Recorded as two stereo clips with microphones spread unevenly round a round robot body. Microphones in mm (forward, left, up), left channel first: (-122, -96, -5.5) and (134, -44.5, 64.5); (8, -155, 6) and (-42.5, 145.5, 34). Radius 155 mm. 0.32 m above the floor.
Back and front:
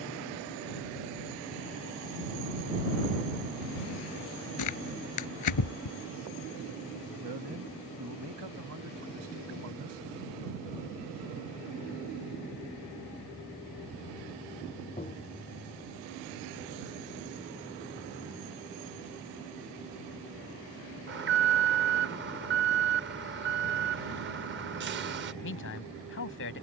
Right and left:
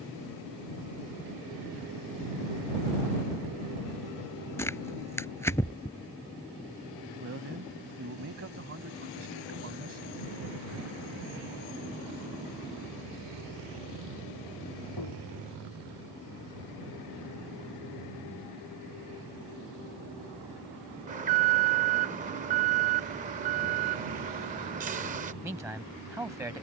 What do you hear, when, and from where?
4.6 s tearing paper: 165° right
7.2 s a man speaking: 50° left
15.0 s tapping: 105° right
21.1 s an alarm: 50° left
25.4 s a man speaking: 175° right